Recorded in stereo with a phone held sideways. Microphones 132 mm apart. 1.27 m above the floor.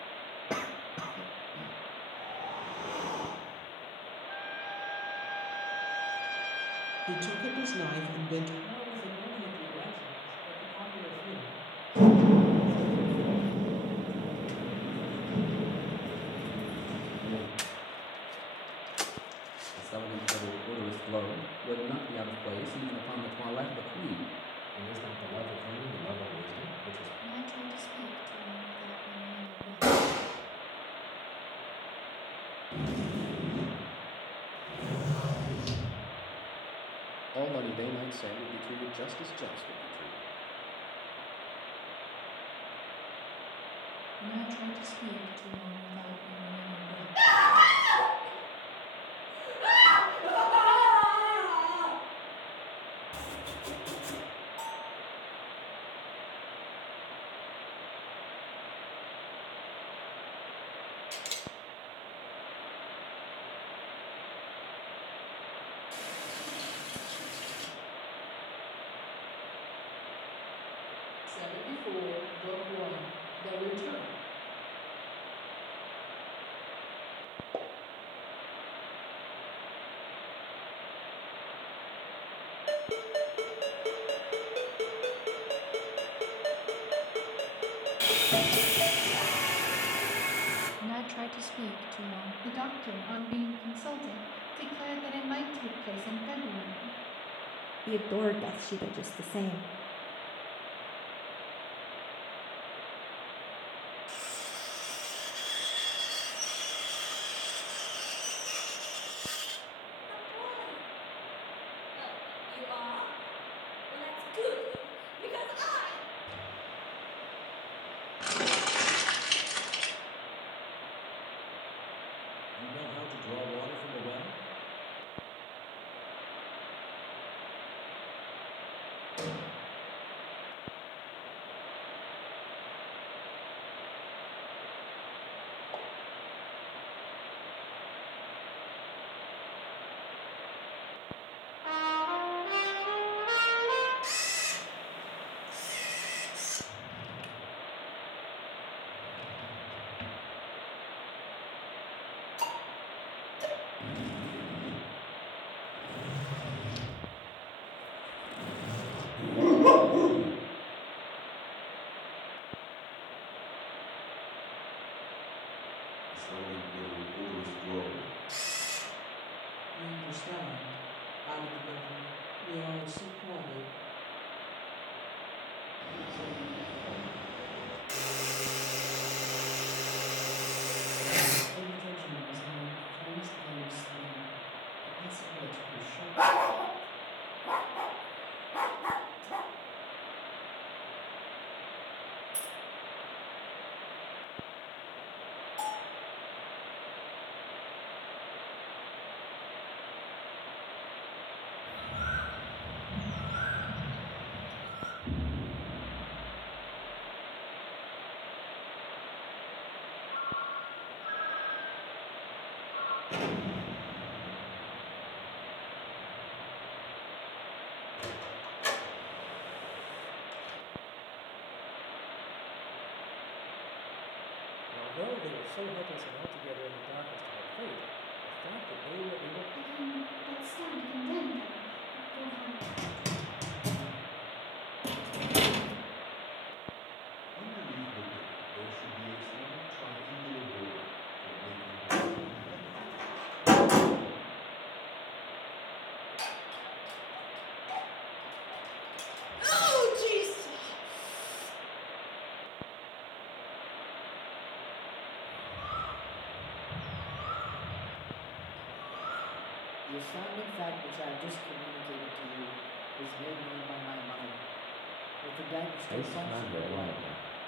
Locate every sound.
0.5 s a cough: 5° right (ahead or behind), 0.6 m
2.1 s a whoosh: 75° right (ahead or behind), 3 m
4.3 s a trumpet: 5° left (ahead or behind), 2 m
7.1 s a woman speaking: 45° right (ahead or behind), 1.1 m
8.6 s a man speaking: 20° right (ahead or behind), 2.5 m
11.9 s a door slam: 80° right, 1.4 m
17.6 s breathing: 5° right (ahead or behind), 0.8 m
19.8 s a man speaking: 20° left (ahead or behind), 0.8 m
24.8 s a man speaking: 20° right (ahead or behind), 1.4 m
27.2 s a woman speaking: 70° left (ahead or behind), 1.2 m
29.8 s a gunshot: 25° right (ahead or behind), 2.5 m
32.7 s a zipper: 55° right (ahead or behind), 2.5 m
37.3 s a man speaking: 35° left (ahead or behind), 0.8 m
44.2 s a woman speaking: 50° right (ahead or behind), 2.5 m
47.1 s a scream: 60° right (ahead or behind), 3.5 m
53.1 s chopping: 15° right (ahead or behind), 2.5 m
54.6 s a bell: 50° right (ahead or behind), 3.5 m
61.1 s a camera shutter: 50° right (ahead or behind), 1.0 m
65.9 s a running tap: 45° right (ahead or behind), 2 m
71.3 s a woman speaking: 75° right (ahead or behind), 4 m
77.5 s a pop: 40° right (ahead or behind), 0.6 m
82.7 s a ringtone: 55° right (ahead or behind), 0.7 m
88.0 s sawing: 20° left (ahead or behind), 1.1 m
90.8 s a woman speaking: 10° right (ahead or behind), 0.6 m
92.4 s a woman speaking: 10° right (ahead or behind), 1.4 m
97.9 s a woman speaking: 15° left (ahead or behind), 0.5 m
104.1 s cutlery clinking: 5° left (ahead or behind), 1.1 m
110.1 s laughter: 80° right, 3 m
116.3 s crumpling: centre (ahead or behind), 1.7 m
122.6 s a man speaking: 45° left (ahead or behind), 1.1 m
129.2 s a sliding door: 70° right (ahead or behind), 3 m
135.7 s a pop: 30° left (ahead or behind), 1.2 m
141.6 s a trumpet: 40° right (ahead or behind), 1.7 m
144.0 s a camera shutter: 20° right (ahead or behind), 2 m
146.7 s a drawer: 55° left (ahead or behind), 1.7 m
152.4 s ticking: 65° right (ahead or behind), 2.0 m
153.8 s a zipper: 40° left (ahead or behind), 1.4 m
159.2 s a dog barking: 70° right (ahead or behind), 2.5 m
166.1 s a man speaking: 70° right (ahead or behind), 3.5 m
168.3 s a camera shutter: 35° right (ahead or behind), 3 m
169.7 s a woman speaking: 65° right (ahead or behind), 1.6 m
175.8 s footsteps: 25° right (ahead or behind), 1.7 m; by 177.8 s 45° right (ahead or behind), 2.5 m
177.9 s a buzzer: 70° right (ahead or behind), 2.5 m
181.5 s a woman speaking: 80° right, 2.5 m
186.2 s a dog barking: 15° left (ahead or behind), 0.7 m
192.3 s keys jangling: 65° right (ahead or behind), 0.7 m
195.6 s a bell: 80° right, 3.5 m
201.7 s a bird: 80° right, 1.7 m
205.0 s an explosion: 55° right (ahead or behind), 1.4 m
210.1 s a ringtone: 65° left (ahead or behind), 0.7 m
213.1 s an explosion: 55° right (ahead or behind), 1.4 m
218.0 s a sliding door: 15° left (ahead or behind), 1.1 m
224.7 s a man speaking: 60° right (ahead or behind), 0.8 m
229.5 s a woman speaking: 50° right (ahead or behind), 3.5 m
232.6 s a zipper: 65° right (ahead or behind), 1.6 m
234.8 s a rattle: 55° right (ahead or behind), 0.7 m
237.3 s a man speaking: 10° left (ahead or behind), 1.6 m
241.9 s a door slam: 20° right (ahead or behind), 4 m
246.2 s a chime: 50° right (ahead or behind), 4 m
249.3 s a shout: 35° left (ahead or behind), 1.1 m
255.2 s a bird: 35° right (ahead or behind), 3.5 m
259.9 s a man speaking: 15° left (ahead or behind), 1.3 m
265.9 s a man speaking: 55° right (ahead or behind), 0.5 m